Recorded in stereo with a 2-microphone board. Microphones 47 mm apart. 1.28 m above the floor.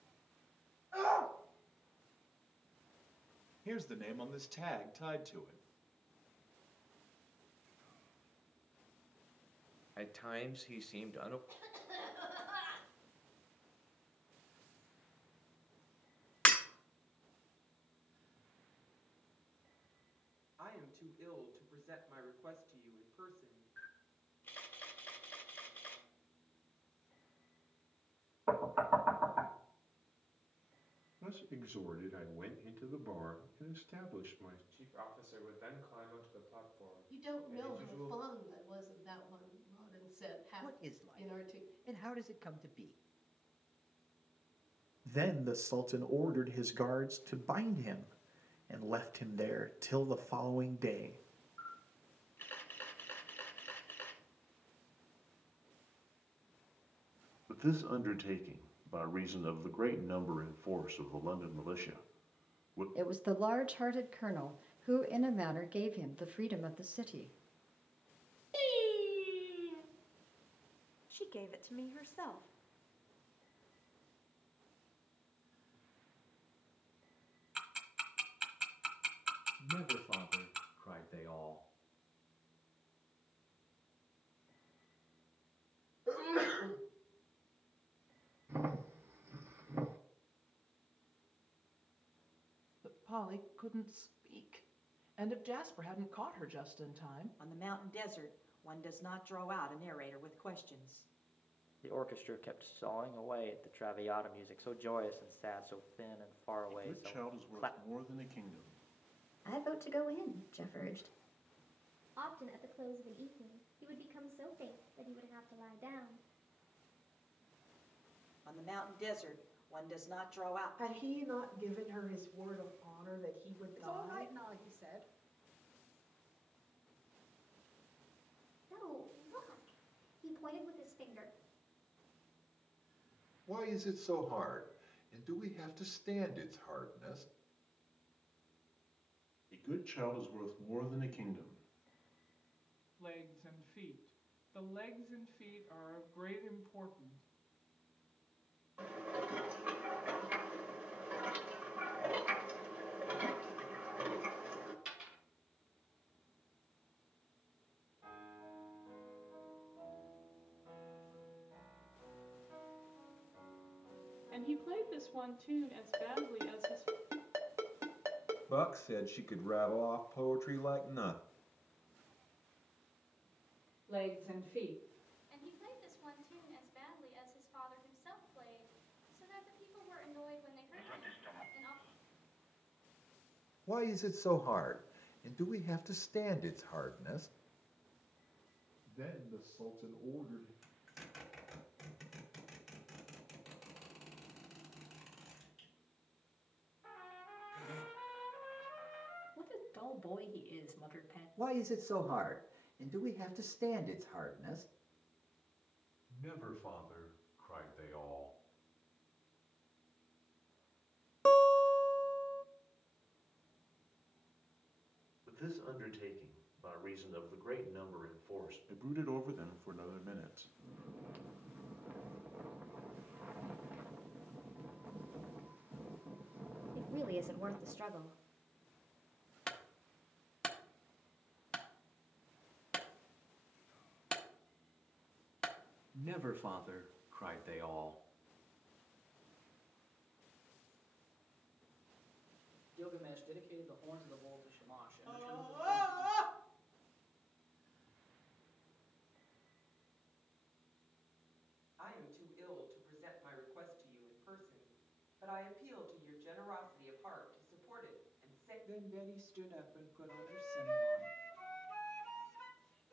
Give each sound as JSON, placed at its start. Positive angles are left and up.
{"t": 0.9, "sound": "a shout", "side_deg": -55, "distance_m": 5.0}
{"t": 3.6, "sound": "a man speaking", "side_deg": 0, "distance_m": 0.9}
{"t": 10.0, "sound": "a man speaking", "side_deg": 5, "distance_m": 0.6}
{"t": 11.5, "sound": "a cough", "side_deg": -50, "distance_m": 5.0}
{"t": 16.4, "sound": "breaking glass", "side_deg": 30, "distance_m": 1.2}
{"t": 20.6, "sound": "a woman speaking", "side_deg": -75, "distance_m": 2.5}
{"t": 23.8, "sound": "a camera shutter", "side_deg": 40, "distance_m": 2.0}
{"t": 28.5, "sound": "knocking", "side_deg": -50, "distance_m": 1.5}
{"t": 31.2, "sound": "a man speaking", "side_deg": -55, "distance_m": 1.7}
{"t": 34.7, "sound": "a man speaking", "side_deg": -75, "distance_m": 1.9}
{"t": 37.1, "sound": "a woman speaking", "side_deg": -15, "distance_m": 5.0}
{"t": 40.6, "sound": "a man speaking", "side_deg": -5, "distance_m": 0.8}
{"t": 45.0, "sound": "a man speaking", "side_deg": -75, "distance_m": 0.7}
{"t": 51.6, "sound": "a camera shutter", "side_deg": 55, "distance_m": 1.6}
{"t": 57.5, "sound": "a man speaking", "side_deg": -65, "distance_m": 0.9}
{"t": 63.0, "sound": "a woman speaking", "side_deg": -25, "distance_m": 0.6}
{"t": 68.5, "sound": "singing", "side_deg": -15, "distance_m": 3.0}
{"t": 71.1, "sound": "a woman speaking", "side_deg": 45, "distance_m": 0.6}
{"t": 77.5, "sound": "ticking", "side_deg": -15, "distance_m": 1.3}
{"t": 79.6, "sound": "a man speaking", "side_deg": 75, "distance_m": 0.7}
{"t": 86.1, "sound": "a sneeze", "side_deg": -25, "distance_m": 2.5}
{"t": 88.5, "sound": "a crack", "side_deg": -60, "distance_m": 0.6}
{"t": 92.8, "sound": "a woman speaking", "side_deg": -25, "distance_m": 0.8}
{"t": 97.4, "sound": "a man speaking", "side_deg": 40, "distance_m": 1.0}
{"t": 101.8, "sound": "a man speaking", "side_deg": 45, "distance_m": 0.6}
{"t": 106.7, "sound": "a man speaking", "side_deg": -5, "distance_m": 0.9}
{"t": 109.5, "sound": "a woman speaking", "side_deg": 70, "distance_m": 0.9}
{"t": 112.2, "sound": "a woman speaking", "side_deg": -50, "distance_m": 0.6}
{"t": 118.5, "sound": "a man speaking", "side_deg": -15, "distance_m": 3.0}
{"t": 120.8, "sound": "a woman speaking", "side_deg": -40, "distance_m": 2.0}
{"t": 123.8, "sound": "a woman speaking", "side_deg": -50, "distance_m": 1.4}
{"t": 128.7, "sound": "a woman speaking", "side_deg": -15, "distance_m": 3.5}
{"t": 133.5, "sound": "a man speaking", "side_deg": -5, "distance_m": 1.5}
{"t": 139.5, "sound": "a man speaking", "side_deg": 20, "distance_m": 1.5}
{"t": 143.0, "sound": "a woman speaking", "side_deg": 10, "distance_m": 1.4}
{"t": 148.8, "sound": "dishes clattering", "side_deg": -45, "distance_m": 1.5}
{"t": 154.8, "sound": "a dropped coin", "side_deg": -20, "distance_m": 4.0}
{"t": 158.0, "sound": "a piano", "side_deg": -55, "distance_m": 4.0}
{"t": 164.3, "sound": "a woman speaking", "side_deg": -35, "distance_m": 0.8}
{"t": 165.9, "sound": "a ringtone", "side_deg": -75, "distance_m": 0.9}
{"t": 168.5, "sound": "a man speaking", "side_deg": 85, "distance_m": 0.6}
{"t": 173.9, "sound": "a woman speaking", "side_deg": -45, "distance_m": 3.0}
{"t": 175.3, "sound": "a woman speaking", "side_deg": -10, "distance_m": 3.5}
{"t": 180.7, "sound": "a man speaking", "side_deg": -10, "distance_m": 2.0}
{"t": 183.7, "sound": "a man speaking", "side_deg": 80, "distance_m": 0.6}
{"t": 188.9, "sound": "a man speaking", "side_deg": -50, "distance_m": 1.4}
{"t": 190.6, "sound": "a zipper", "side_deg": -5, "distance_m": 3.5}
{"t": 196.8, "sound": "a trumpet", "side_deg": -15, "distance_m": 3.0}
{"t": 199.4, "sound": "a woman speaking", "side_deg": 35, "distance_m": 1.2}
{"t": 201.4, "sound": "a man speaking", "side_deg": -75, "distance_m": 1.4}
{"t": 206.1, "sound": "a man speaking", "side_deg": 25, "distance_m": 2.5}
{"t": 211.2, "sound": "a guitar", "side_deg": 25, "distance_m": 0.7}
{"t": 215.3, "sound": "a man speaking", "side_deg": -80, "distance_m": 3.5}
{"t": 218.7, "sound": "a man speaking", "side_deg": -60, "distance_m": 0.7}
{"t": 220.6, "sound": "snoring", "side_deg": -40, "distance_m": 0.8}
{"t": 226.8, "sound": "a woman speaking", "side_deg": -65, "distance_m": 1.0}
{"t": 229.5, "sound": "a clunk", "side_deg": 20, "distance_m": 0.9}
{"t": 235.9, "sound": "a man speaking", "side_deg": -45, "distance_m": 0.9}
{"t": 242.8, "sound": "a man speaking", "side_deg": -60, "distance_m": 2.5}
{"t": 245.1, "sound": "a scream", "side_deg": -15, "distance_m": 3.5}
{"t": 251.8, "sound": "a woman speaking", "side_deg": -70, "distance_m": 4.0}
{"t": 258.6, "sound": "a woman speaking", "side_deg": -70, "distance_m": 1.8}
{"t": 260.1, "sound": "a flute", "side_deg": 15, "distance_m": 2.5}